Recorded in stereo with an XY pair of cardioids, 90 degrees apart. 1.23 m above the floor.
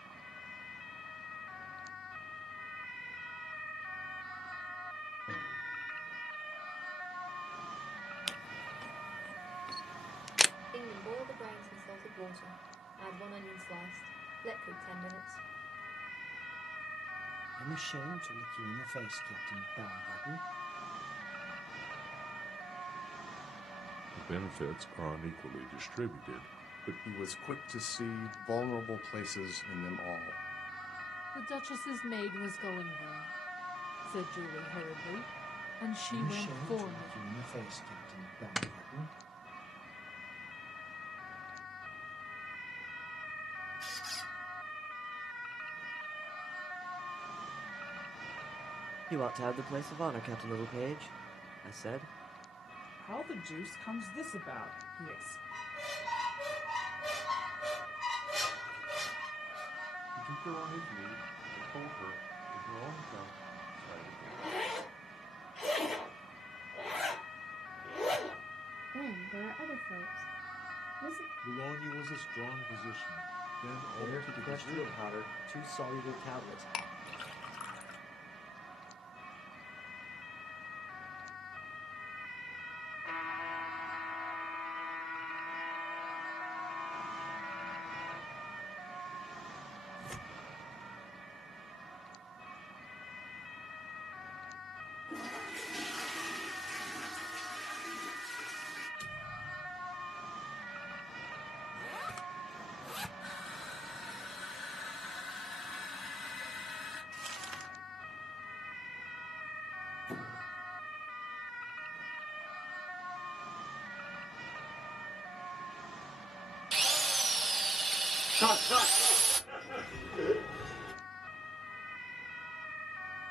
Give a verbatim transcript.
Boil the brains in salted water. Add one onion sliced. Let cook ten minutes. I'm ashamed to look you in the face, Captain Bellbutton. The benefits are unequally distributed, but he was quick to see vulnerable places in them all. The Duchess's maid was going there, said Julie hurriedly, and she I'm went forward. To look you in the face, Captain Bellbutton. You ought to have the place of honor, Captain Littlepage, I said. How the deuce comes this about? He ex- He took her on his knee and told her in her own tongue, Then there are other folks. Was it? Boulogne was a strong position. Then over to the crushed wood powder, two soluble tablets. Shot, shot!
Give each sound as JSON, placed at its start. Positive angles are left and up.
{"t": 5.3, "sound": "a microwave", "azimuth_deg": 15, "distance_m": 0.6}
{"t": 8.3, "sound": "a camera shutter", "azimuth_deg": 15, "distance_m": 0.5}
{"t": 10.7, "sound": "a woman speaking", "azimuth_deg": -40, "distance_m": 1.8}
{"t": 17.6, "sound": "a man speaking", "azimuth_deg": -35, "distance_m": 0.8}
{"t": 24.2, "sound": "a man speaking", "azimuth_deg": -35, "distance_m": 0.6}
{"t": 27.1, "sound": "a man speaking", "azimuth_deg": 65, "distance_m": 0.7}
{"t": 31.4, "sound": "a woman speaking", "azimuth_deg": 60, "distance_m": 0.7}
{"t": 36.1, "sound": "a man speaking", "azimuth_deg": -10, "distance_m": 1.6}
{"t": 38.6, "sound": "snoring", "azimuth_deg": 5, "distance_m": 1.0}
{"t": 43.8, "sound": "a squeak", "azimuth_deg": 25, "distance_m": 1.4}
{"t": 49.1, "sound": "a man speaking", "azimuth_deg": -35, "distance_m": 0.6}
{"t": 53.0, "sound": "a woman speaking", "azimuth_deg": 20, "distance_m": 1.0}
{"t": 55.5, "sound": "a squeak", "azimuth_deg": 30, "distance_m": 1.8}
{"t": 60.2, "sound": "a man speaking", "azimuth_deg": -55, "distance_m": 1.1}
{"t": 64.2, "sound": "a zipper", "azimuth_deg": 45, "distance_m": 2.5}
{"t": 68.9, "sound": "a woman speaking", "azimuth_deg": -50, "distance_m": 0.8}
{"t": 71.4, "sound": "a man speaking", "azimuth_deg": 45, "distance_m": 0.9}
{"t": 74.0, "sound": "a man speaking", "azimuth_deg": 70, "distance_m": 1.1}
{"t": 76.7, "sound": "a clink", "azimuth_deg": 65, "distance_m": 0.5}
{"t": 83.0, "sound": "a trumpet", "azimuth_deg": 60, "distance_m": 3.0}
{"t": 90.0, "sound": "tearing paper", "azimuth_deg": -25, "distance_m": 1.6}
{"t": 95.1, "sound": "a toilet flushing", "azimuth_deg": 0, "distance_m": 0.8}
{"t": 99.0, "sound": "a thud", "azimuth_deg": 60, "distance_m": 2.0}
{"t": 101.8, "sound": "a zipper", "azimuth_deg": 25, "distance_m": 0.5}
{"t": 103.2, "sound": "crushing", "azimuth_deg": 65, "distance_m": 3.0}
{"t": 107.1, "sound": "crumpling", "azimuth_deg": -50, "distance_m": 1.3}
{"t": 110.1, "sound": "a squeak", "azimuth_deg": 25, "distance_m": 1.0}
{"t": 116.7, "sound": "a drill", "azimuth_deg": -40, "distance_m": 0.8}
{"t": 118.4, "sound": "laughter", "azimuth_deg": 15, "distance_m": 1.5}